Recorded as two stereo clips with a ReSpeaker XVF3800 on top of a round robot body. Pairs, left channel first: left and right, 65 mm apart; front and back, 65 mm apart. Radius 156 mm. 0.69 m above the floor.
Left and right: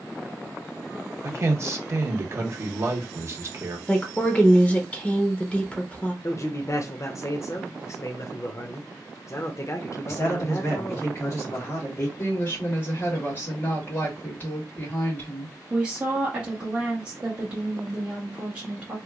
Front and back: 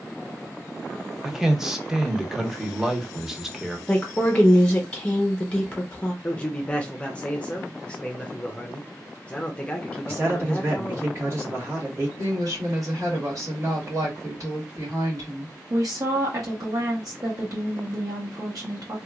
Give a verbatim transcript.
I can't stand a country life, Missus Carey. Like organ music came the deeper plot. Don't you be bashful about saying so, exclaimed Nephew Will Harding. I don't think I could keep... He sat up in his bed and became conscious of a hot and aching... The Englishman is ahead of us and not likely to look behind him. We saw at a glance that the doom of the unfortunate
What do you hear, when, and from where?
1.2 s a man speaking: 100° right, 0.9 m
3.9 s a woman speaking: 45° left, 0.7 m
6.2 s a man speaking: 65° left, 0.6 m
10.1 s a man speaking: 135° left, 1.5 m
12.2 s a woman speaking: 150° left, 1.7 m
15.7 s a woman speaking: 160° right, 1.0 m